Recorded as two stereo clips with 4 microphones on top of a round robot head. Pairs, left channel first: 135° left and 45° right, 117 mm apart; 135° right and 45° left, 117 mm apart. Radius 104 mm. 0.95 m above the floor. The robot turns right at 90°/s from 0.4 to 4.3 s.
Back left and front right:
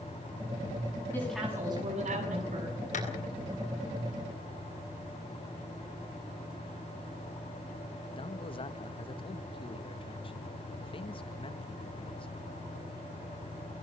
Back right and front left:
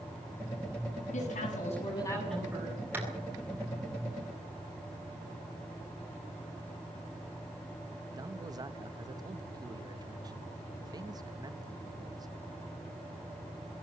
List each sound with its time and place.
1.1 s a woman speaking: 155° right, 7 m; by 2.8 s 5° right, 7 m
2.9 s a clap: 120° left, 8.5 m; by 3.1 s 130° left, 8.5 m
8.1 s a man speaking: 100° left, 1.9 m